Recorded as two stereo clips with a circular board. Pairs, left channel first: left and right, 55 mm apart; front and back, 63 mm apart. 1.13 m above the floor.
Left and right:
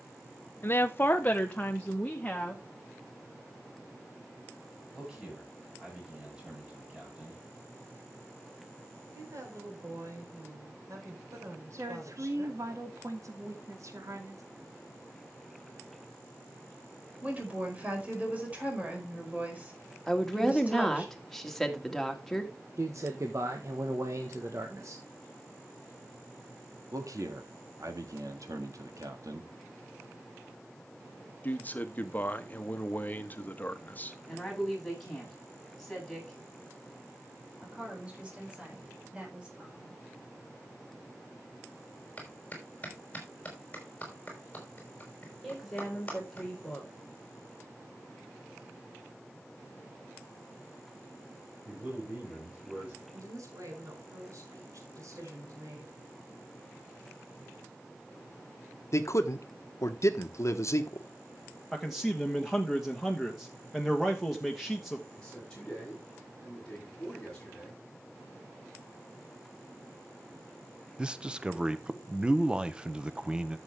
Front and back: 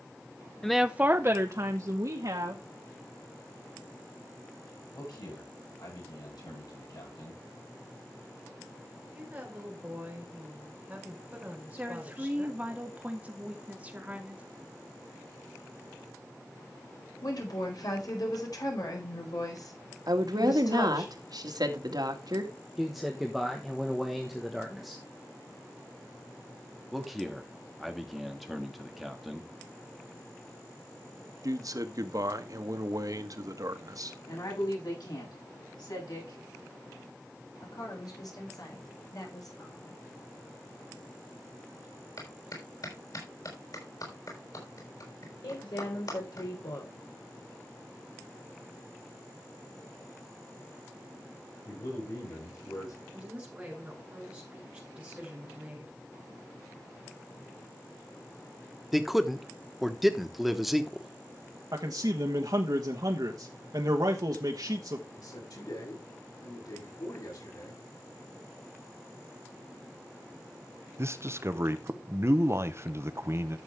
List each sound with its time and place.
0.6 s a woman speaking: 80° left, 0.5 m; by 2.6 s 165° left, 1.5 m
4.9 s a man speaking: 15° right, 9 m
9.1 s a woman speaking: 110° right, 4.5 m
11.8 s a woman speaking: 110° right, 2.5 m
17.2 s a woman speaking: 25° right, 4.5 m
20.1 s a woman speaking: 175° left, 1.8 m
22.8 s a man speaking: 95° right, 1.2 m
26.9 s a man speaking: 90° right, 1.7 m
31.4 s a man speaking: 150° left, 1.1 m
34.3 s a woman speaking: 5° left, 7 m
37.6 s a woman speaking: 20° right, 5.5 m
42.2 s a clap: 25° left, 5 m
45.4 s a woman speaking: straight ahead, 4 m
51.6 s a man speaking: 15° right, 5.5 m
53.1 s a woman speaking: 110° right, 6 m
58.9 s a man speaking: 90° left, 1.2 m
61.7 s a man speaking: 175° right, 1.3 m
65.1 s a man speaking: 15° left, 7.5 m
71.0 s a man speaking: 155° right, 0.8 m